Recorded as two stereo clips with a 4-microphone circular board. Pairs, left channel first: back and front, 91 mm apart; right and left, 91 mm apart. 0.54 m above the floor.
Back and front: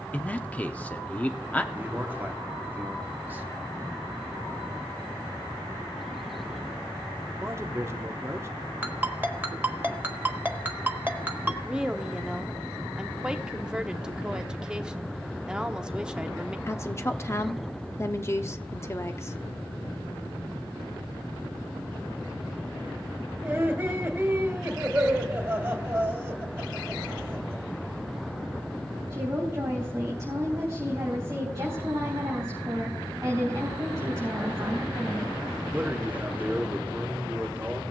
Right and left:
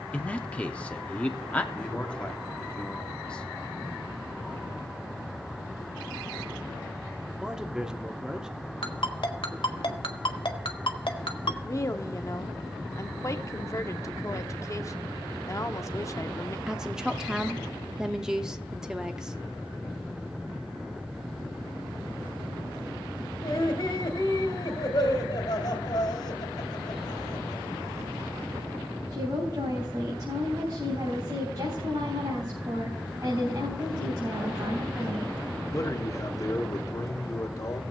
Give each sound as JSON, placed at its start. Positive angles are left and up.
{"t": 0.1, "sound": "a man speaking", "azimuth_deg": -140, "distance_m": 0.6}
{"t": 1.7, "sound": "a man speaking", "azimuth_deg": -30, "distance_m": 1.0}
{"t": 7.4, "sound": "a man speaking", "azimuth_deg": 15, "distance_m": 0.8}
{"t": 8.8, "sound": "a ringtone", "azimuth_deg": -70, "distance_m": 1.1}
{"t": 11.6, "sound": "a woman speaking", "azimuth_deg": -75, "distance_m": 0.8}
{"t": 16.7, "sound": "a woman speaking", "azimuth_deg": 165, "distance_m": 0.7}
{"t": 23.4, "sound": "laughter", "azimuth_deg": -70, "distance_m": 1.9}
{"t": 29.1, "sound": "a woman speaking", "azimuth_deg": 50, "distance_m": 4.0}
{"t": 35.7, "sound": "a man speaking", "azimuth_deg": -65, "distance_m": 0.9}